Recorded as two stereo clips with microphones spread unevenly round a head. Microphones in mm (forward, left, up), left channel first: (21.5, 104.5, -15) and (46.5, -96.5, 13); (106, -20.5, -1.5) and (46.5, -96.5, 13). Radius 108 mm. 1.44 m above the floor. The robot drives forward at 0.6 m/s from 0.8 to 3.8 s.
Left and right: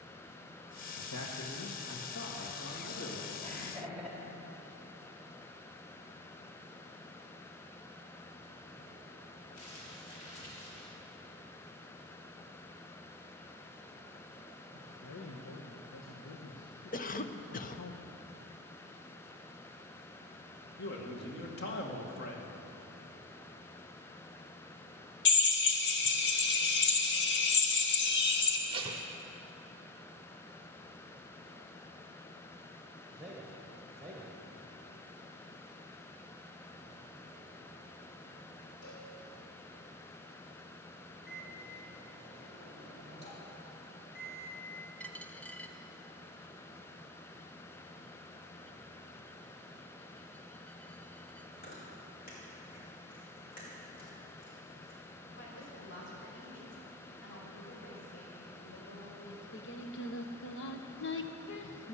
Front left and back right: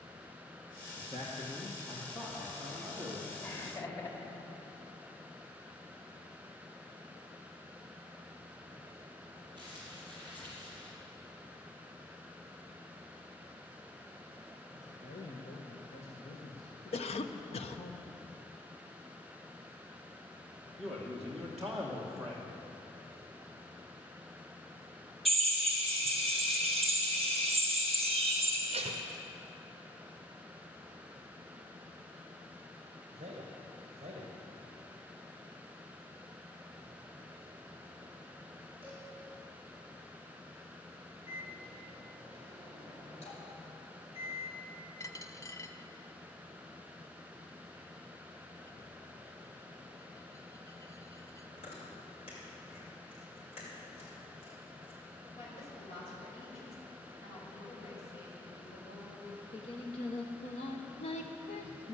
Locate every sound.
1.0 s a man speaking: 115° left, 1.0 m; by 3.3 s 155° left, 2 m
3.4 s laughter: 5° left, 5 m
9.6 s crumpling: 95° left, 4.5 m
14.7 s a man speaking: 70° left, 1.2 m
16.9 s a cough: 50° left, 0.9 m
20.8 s a man speaking: 140° left, 1.8 m
25.2 s a drill: 140° left, 1.1 m
28.7 s tape being pulled: 155° right, 0.7 m
33.1 s a man speaking: 175° right, 1.4 m
38.8 s a cowbell: 125° left, 5 m
41.3 s a microwave: 55° left, 4.5 m
45.0 s a dropped coin: 5° left, 0.8 m
51.6 s chewing: 50° left, 6 m
55.4 s a woman speaking: 70° left, 5 m
59.3 s singing: 70° left, 1.0 m